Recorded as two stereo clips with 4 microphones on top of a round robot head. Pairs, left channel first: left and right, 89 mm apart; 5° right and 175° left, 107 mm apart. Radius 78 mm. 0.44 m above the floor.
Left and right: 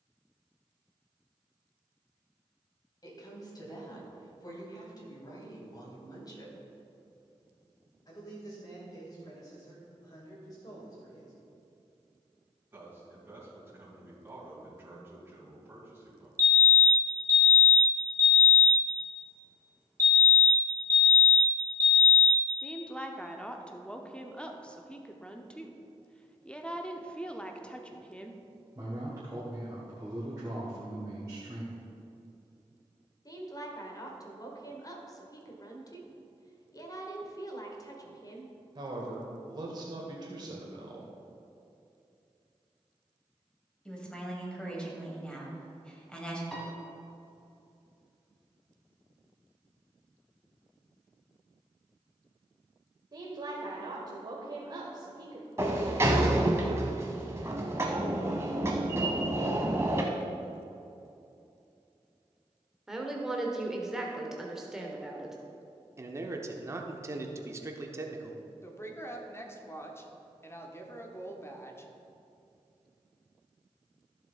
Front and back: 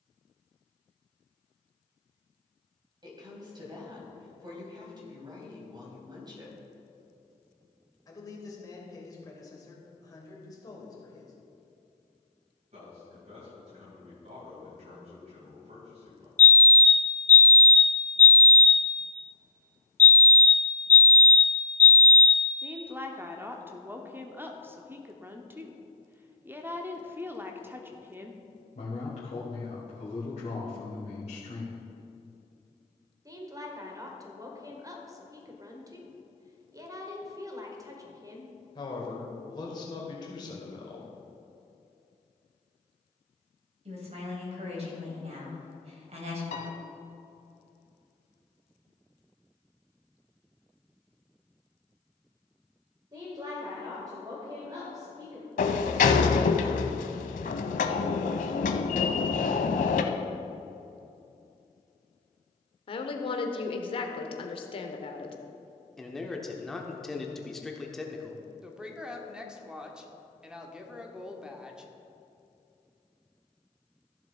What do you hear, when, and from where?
3.0 s a woman speaking: 130° left, 3 m
8.1 s a man speaking: 45° left, 2.5 m
12.7 s a man speaking: 155° right, 3 m
16.4 s a fire alarm: 55° left, 2 m
22.6 s a woman speaking: 145° left, 0.8 m
28.8 s a man speaking: 25° right, 1.9 m
33.2 s a woman speaking: 125° left, 1.6 m
38.8 s a man speaking: 50° right, 2 m
43.9 s a woman speaking: 170° left, 3 m
46.5 s a piano: 5° left, 1.9 m
53.1 s a woman speaking: 125° right, 1.6 m
55.6 s a sliding door: 20° right, 0.6 m
62.9 s a woman speaking: 5° right, 1.2 m
66.0 s a man speaking: 90° right, 0.9 m
68.6 s a woman speaking: 100° left, 1.2 m